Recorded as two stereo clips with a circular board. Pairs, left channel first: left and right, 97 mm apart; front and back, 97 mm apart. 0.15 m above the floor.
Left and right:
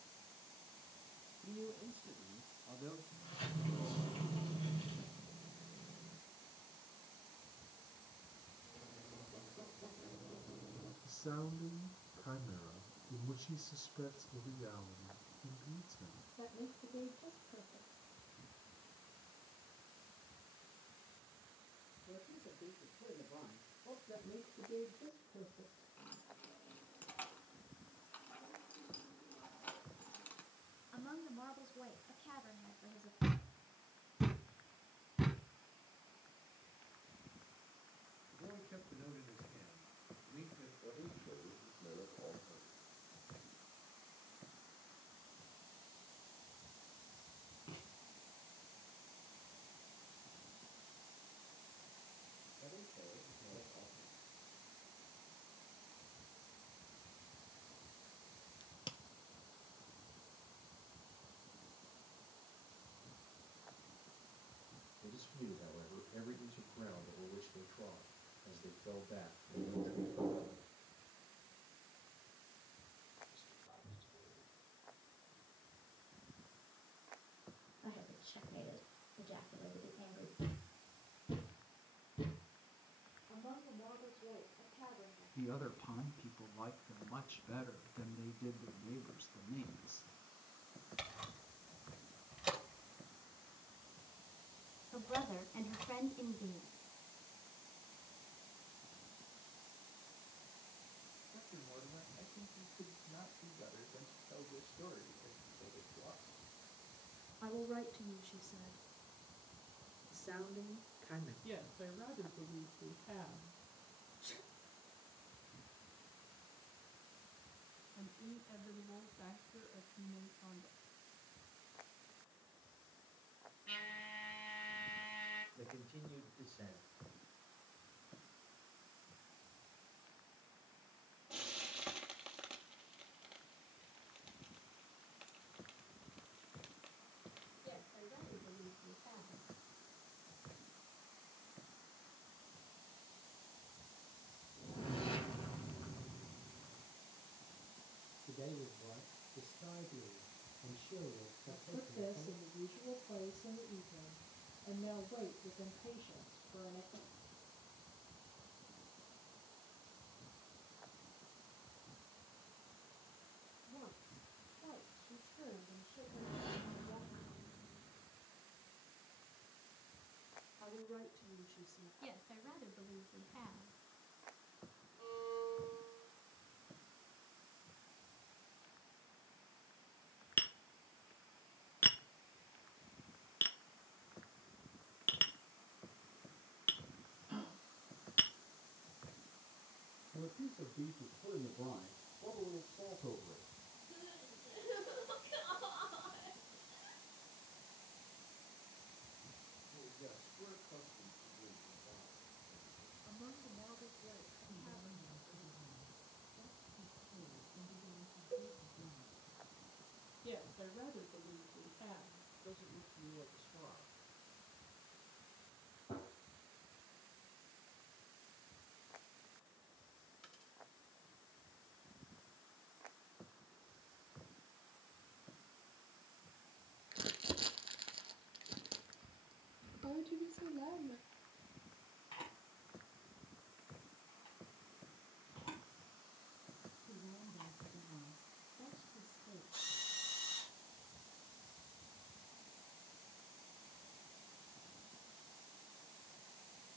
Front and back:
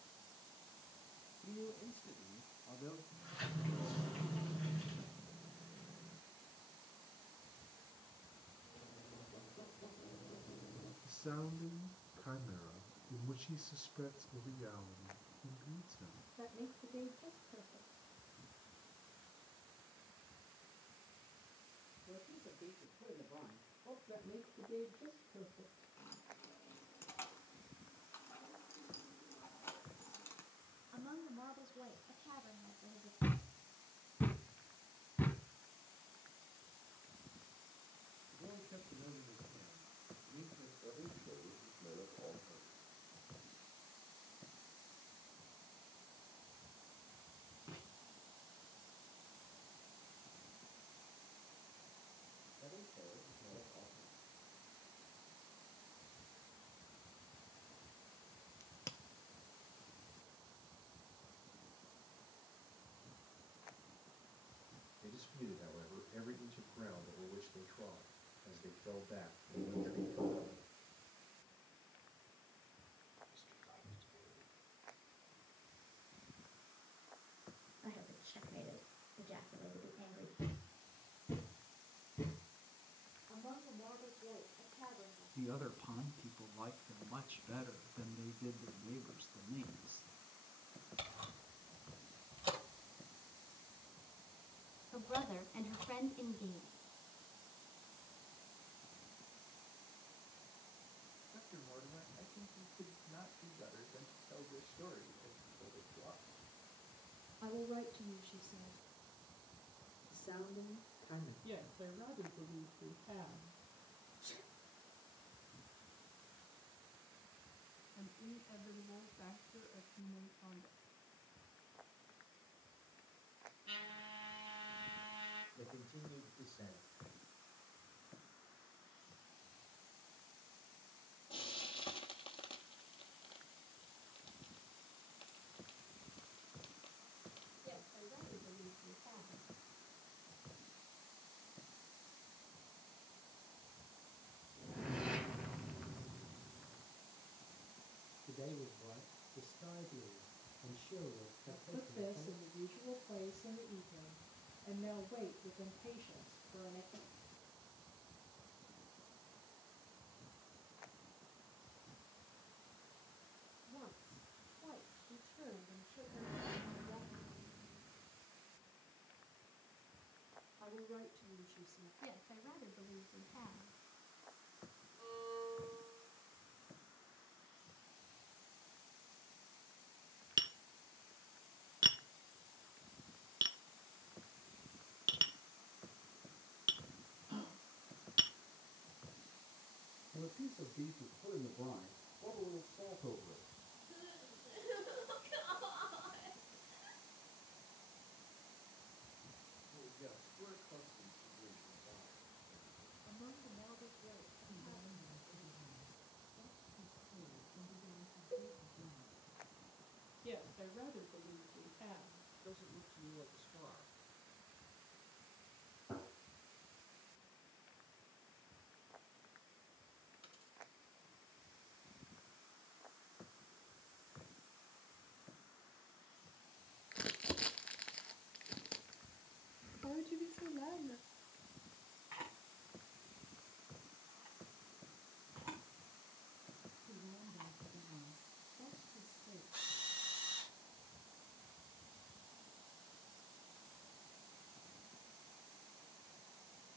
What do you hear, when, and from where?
1.4 s a man speaking: 40° right, 1.1 m
3.1 s a sliding door: 90° left, 7 m
8.7 s a squeak: 10° left, 1.5 m
11.0 s a man speaking: 105° left, 2.0 m
16.4 s a woman speaking: 110° left, 6.5 m
22.1 s a man speaking: 105° left, 3 m
24.1 s a woman speaking: 115° left, 5 m
26.0 s keys jangling: 30° left, 0.9 m
30.9 s a woman speaking: 170° left, 1.6 m
33.2 s a thud: 5° right, 0.6 m
38.3 s a man speaking: 160° right, 2.5 m
40.8 s a man speaking: 120° left, 5.5 m
47.7 s writing: 125° left, 7 m
52.6 s a man speaking: 85° left, 4 m
58.6 s a crack: 55° left, 0.7 m
65.0 s a man speaking: 95° left, 6 m
69.5 s knocking: 145° right, 2 m
73.3 s whispering: 90° left, 2.5 m
77.8 s a woman speaking: 115° left, 2.5 m
80.4 s a thud: 60° left, 2 m
83.3 s a woman speaking: 115° left, 6.5 m
85.3 s a woman speaking: 130° left, 1.2 m
91.0 s a camera shutter: 175° right, 2.5 m
94.9 s a woman speaking: 60° left, 1.4 m
101.3 s a man speaking: 95° left, 5 m
107.4 s a woman speaking: straight behind, 2.5 m
110.1 s a man speaking: 5° right, 1.8 m
111.4 s a woman speaking: 170° left, 1.9 m
114.2 s a sneeze: 150° left, 2 m
118.0 s a woman speaking: 40° left, 1.2 m
123.7 s a trumpet: 165° left, 3 m
125.5 s a man speaking: 25° right, 1.8 m
131.3 s frying: 10° right, 1.4 m
137.6 s a woman speaking: 130° left, 5.5 m
144.6 s a whoosh: 100° left, 1.2 m
148.3 s a man speaking: 80° left, 4.5 m
151.5 s a woman speaking: 100° left, 3 m
156.9 s a snare drum: 95° left, 4.5 m
163.7 s a woman speaking: 110° left, 6.5 m
166.0 s a whoosh: 115° left, 5.5 m
170.6 s a woman speaking: 135° left, 3 m
172.0 s a woman speaking: 5° right, 1.5 m
175.0 s a violin: 95° left, 4 m
180.4 s tapping: 155° left, 0.5 m
187.3 s a gasp: 165° right, 2.5 m
190.1 s a man speaking: 80° left, 3.5 m
193.9 s crying: 115° left, 4 m
199.7 s a man speaking: 100° left, 8 m
203.1 s a woman speaking: 15° left, 1.7 m
204.5 s a woman speaking: 95° left, 4.5 m
208.3 s a cowbell: straight behind, 2.5 m
210.2 s a woman speaking: 100° left, 3.5 m
212.3 s a man speaking: 90° left, 2 m
215.9 s a gunshot: 85° left, 4.5 m
220.2 s a dropped coin: 175° left, 2.5 m
226.9 s crumpling: 75° right, 0.7 m
232.1 s a camera shutter: 115° left, 4.5 m
236.9 s a woman speaking: 135° left, 2.5 m
239.5 s a drill: 105° left, 4 m